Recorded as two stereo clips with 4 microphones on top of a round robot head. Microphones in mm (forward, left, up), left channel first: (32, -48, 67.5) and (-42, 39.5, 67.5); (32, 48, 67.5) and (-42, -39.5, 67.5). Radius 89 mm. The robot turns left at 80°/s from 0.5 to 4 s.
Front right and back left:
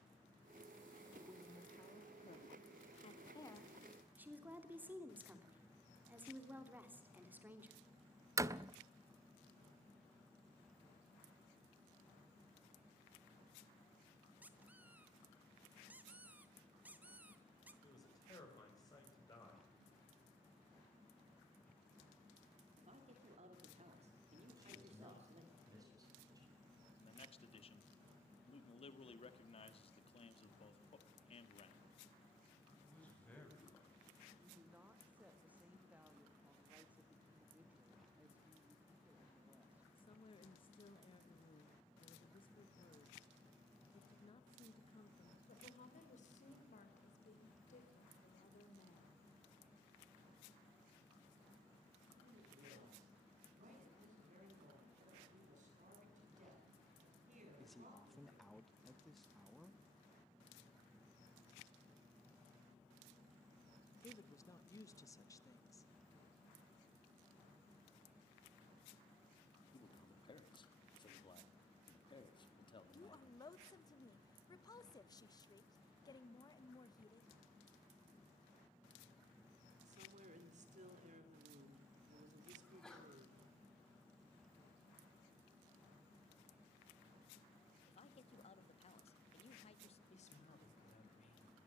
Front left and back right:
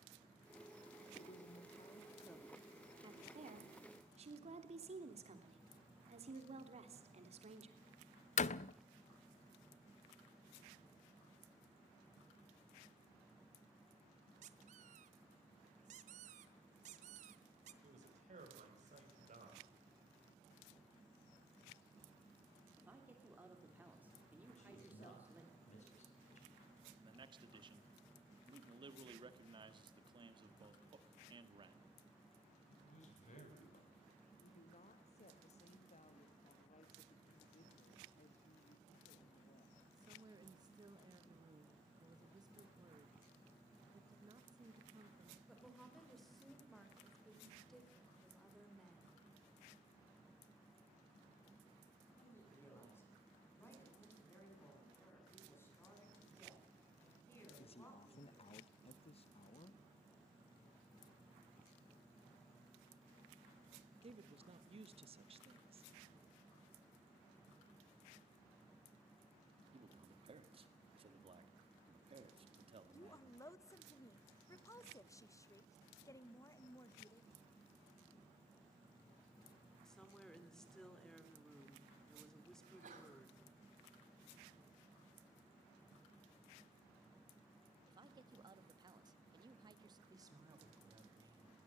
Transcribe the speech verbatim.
At the fair, she was glad to be seen in his company, as he was well dressed and a stranger. It was a terrifying sight to die. If I get you out of the house, you hide yourself in the next edition, Newton liberally recognizes the claims of both Hook and Wren. Very good. You do not set the same value on the rights of the individual as do the people of the West. Somewhere in the still air of the room, there was a whispered word. It did not seem to come from it. But Mohammed was soon marked as being different than other men. Is he often out at this hour? David was not used to such things. He will tell the parents, said the Black. The parents will tell them. You are loathsome to me. Repulsive, she shrieked, getting more and more heated. Somewhere in the still air of the room, there was a whispered word. If I get you out of the palace, and you hide yourself... He smiled at the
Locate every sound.
1.2 s a woman speaking: 70° left, 2.5 m; by 2.6 s 50° right, 2.5 m
3.0 s a woman speaking: 80° right, 3 m; by 7.8 s 155° right, 3 m
8.4 s a door slam: 65° left, 0.6 m
14.4 s a squeak: 155° right, 1.3 m
17.8 s a man speaking: 105° right, 5 m
22.8 s a woman speaking: 155° left, 3 m
24.5 s a man speaking: 70° left, 8 m
27.0 s a man speaking: 85° right, 1.9 m
32.7 s a man speaking: 30° left, 7.5 m
34.4 s a woman speaking: 55° left, 1.5 m
40.0 s a woman speaking: 80° right, 1.5 m
45.5 s a woman speaking: 40° right, 4 m
52.1 s a man speaking: 120° left, 9 m
57.6 s a man speaking: 40° left, 0.7 m
64.0 s a woman speaking: 110° right, 1.5 m
69.7 s a man speaking: 95° right, 2 m
72.9 s a woman speaking: 5° right, 1.3 m
79.8 s a woman speaking: 135° left, 3.5 m
82.6 s a sneeze: 135° right, 6.5 m
87.9 s a woman speaking: 80° right, 1.2 m
90.1 s a man speaking: 70° right, 3.5 m